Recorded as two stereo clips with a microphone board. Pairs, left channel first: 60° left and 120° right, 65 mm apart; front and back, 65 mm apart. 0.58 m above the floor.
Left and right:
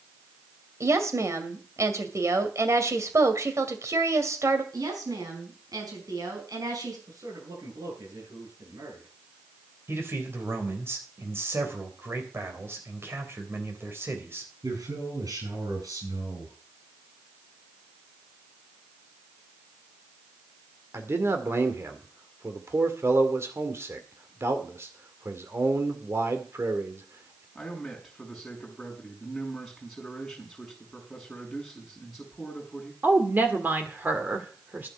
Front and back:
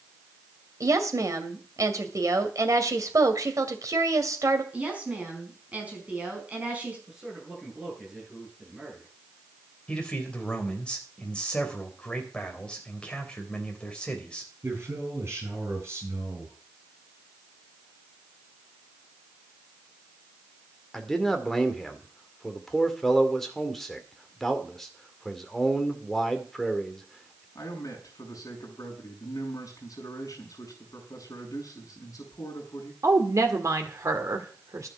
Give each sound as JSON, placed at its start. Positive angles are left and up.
{"t": 0.8, "sound": "a woman speaking", "azimuth_deg": -155, "distance_m": 2.0}
{"t": 4.7, "sound": "a woman speaking", "azimuth_deg": -110, "distance_m": 5.0}
{"t": 7.1, "sound": "a man speaking", "azimuth_deg": -95, "distance_m": 9.0}
{"t": 9.9, "sound": "a man speaking", "azimuth_deg": -75, "distance_m": 3.0}
{"t": 14.6, "sound": "a man speaking", "azimuth_deg": -135, "distance_m": 9.5}
{"t": 20.9, "sound": "a man speaking", "azimuth_deg": -85, "distance_m": 2.0}
{"t": 27.6, "sound": "a man speaking", "azimuth_deg": -25, "distance_m": 5.5}
{"t": 33.0, "sound": "a woman speaking", "azimuth_deg": -170, "distance_m": 2.0}